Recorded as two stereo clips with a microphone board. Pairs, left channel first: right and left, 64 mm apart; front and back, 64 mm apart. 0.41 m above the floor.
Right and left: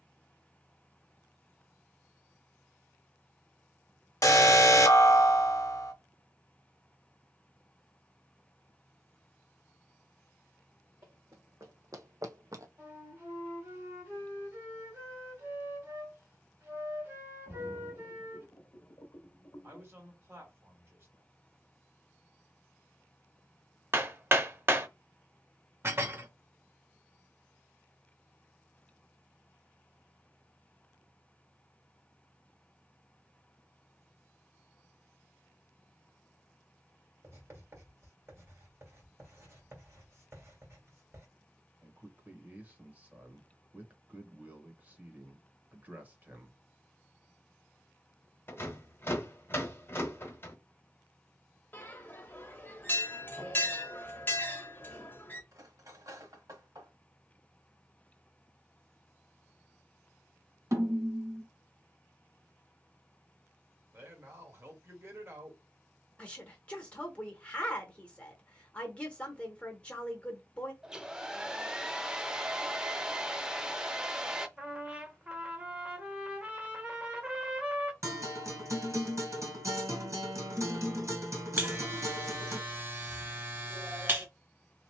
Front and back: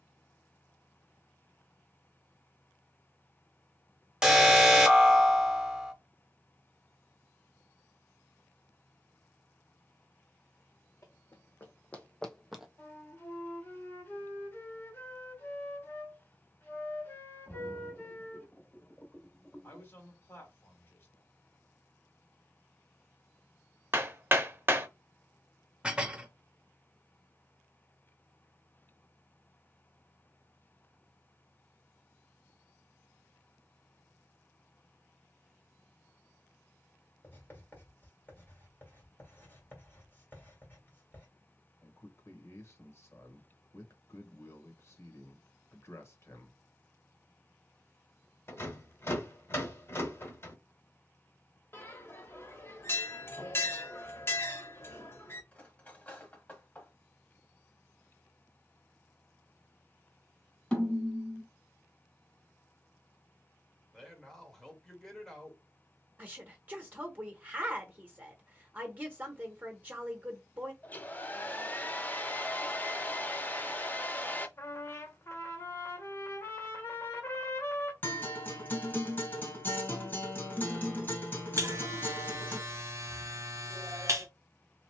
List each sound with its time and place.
4.2 s an alarm: 100° right, 1.1 m
11.0 s running footsteps: 50° left, 1.3 m; by 12.7 s 100° left, 0.6 m
12.8 s a flute: 45° left, 2.5 m
17.5 s a splash: 80° right, 0.9 m
19.6 s a man speaking: 50° left, 2 m
23.9 s hammering: 135° left, 0.7 m
25.8 s dishes clattering: 115° left, 0.8 m
37.2 s writing: 50° left, 2.5 m
41.8 s a man speaking: 30° left, 1.2 m
48.5 s a rattle: 40° right, 1.1 m
51.7 s a bell: 40° right, 1.0 m
55.5 s cutlery clinking: 65° left, 1.4 m
60.7 s a snare drum: 70° left, 2.5 m
63.9 s a man speaking: 80° left, 1.5 m
66.2 s a woman speaking: 145° right, 0.9 m
70.8 s a hair dryer: 20° left, 0.5 m
74.6 s a trumpet: 25° left, 1.0 m
78.0 s a guitar: 60° left, 2.5 m
81.6 s a buzzer: 145° left, 1.0 m